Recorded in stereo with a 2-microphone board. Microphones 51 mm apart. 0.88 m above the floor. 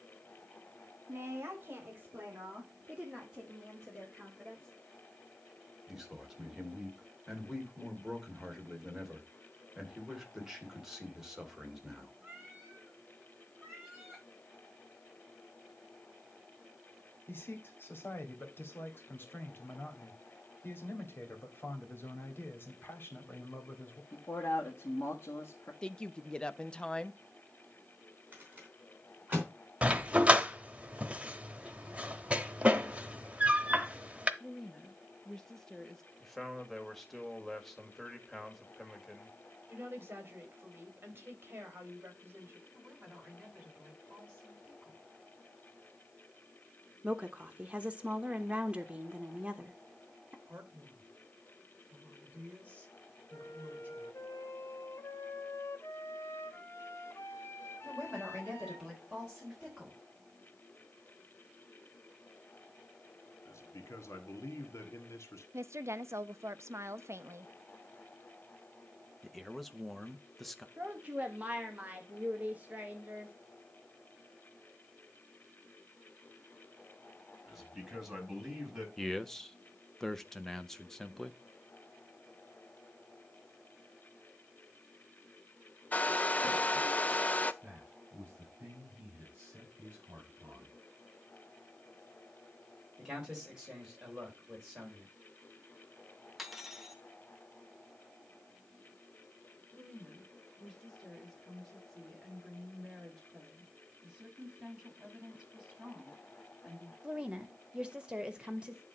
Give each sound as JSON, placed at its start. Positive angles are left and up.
{"t": 1.1, "sound": "a woman speaking", "side_deg": -60, "distance_m": 1.9}
{"t": 5.9, "sound": "a man speaking", "side_deg": -10, "distance_m": 2.5}
{"t": 12.2, "sound": "a cat meowing", "side_deg": -20, "distance_m": 4.5}
{"t": 17.3, "sound": "a man speaking", "side_deg": 50, "distance_m": 2.5}
{"t": 24.1, "sound": "a man speaking", "side_deg": 55, "distance_m": 1.5}
{"t": 25.8, "sound": "a woman speaking", "side_deg": 20, "distance_m": 0.5}
{"t": 28.3, "sound": "a rattle", "side_deg": -35, "distance_m": 3.5}
{"t": 29.8, "sound": "a dog barking", "side_deg": -25, "distance_m": 0.8}
{"t": 34.4, "sound": "a woman speaking", "side_deg": 10, "distance_m": 1.3}
{"t": 36.2, "sound": "a man speaking", "side_deg": 5, "distance_m": 1.6}
{"t": 39.7, "sound": "a woman speaking", "side_deg": -45, "distance_m": 2.5}
{"t": 42.7, "sound": "a woman speaking", "side_deg": -30, "distance_m": 7.5}
{"t": 47.0, "sound": "a woman speaking", "side_deg": -20, "distance_m": 1.0}
{"t": 50.5, "sound": "a man speaking", "side_deg": -35, "distance_m": 3.5}
{"t": 53.3, "sound": "a flute", "side_deg": 65, "distance_m": 1.1}
{"t": 57.8, "sound": "a woman speaking", "side_deg": -20, "distance_m": 3.5}
{"t": 63.5, "sound": "a man speaking", "side_deg": 70, "distance_m": 1.5}
{"t": 65.5, "sound": "a woman speaking", "side_deg": -60, "distance_m": 0.5}
{"t": 69.2, "sound": "a man speaking", "side_deg": 5, "distance_m": 0.8}
{"t": 70.8, "sound": "a woman speaking", "side_deg": -30, "distance_m": 1.1}
{"t": 77.5, "sound": "a man speaking", "side_deg": -10, "distance_m": 5.0}
{"t": 79.0, "sound": "a man speaking", "side_deg": 10, "distance_m": 0.8}
{"t": 85.9, "sound": "a hair dryer", "side_deg": 30, "distance_m": 0.5}
{"t": 87.6, "sound": "a man speaking", "side_deg": -40, "distance_m": 5.5}
{"t": 93.0, "sound": "a man speaking", "side_deg": -15, "distance_m": 4.0}
{"t": 96.4, "sound": "cutlery clinking", "side_deg": -5, "distance_m": 1.2}
{"t": 99.7, "sound": "a woman speaking", "side_deg": -5, "distance_m": 3.5}
{"t": 104.0, "sound": "a woman speaking", "side_deg": -15, "distance_m": 4.5}
{"t": 107.0, "sound": "a woman speaking", "side_deg": -20, "distance_m": 1.2}